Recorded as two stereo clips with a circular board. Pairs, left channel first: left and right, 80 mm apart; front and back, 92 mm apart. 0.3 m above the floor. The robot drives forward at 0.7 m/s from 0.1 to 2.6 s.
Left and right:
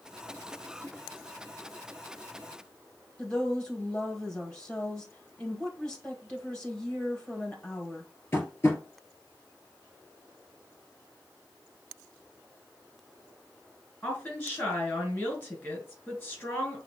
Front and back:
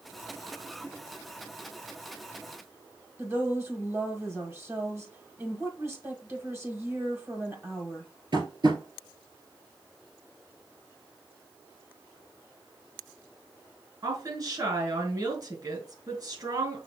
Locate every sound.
3.2 s a woman speaking: 160° left, 1.3 m
8.3 s tapping: 155° left, 2.0 m
14.0 s a woman speaking: 160° left, 2.5 m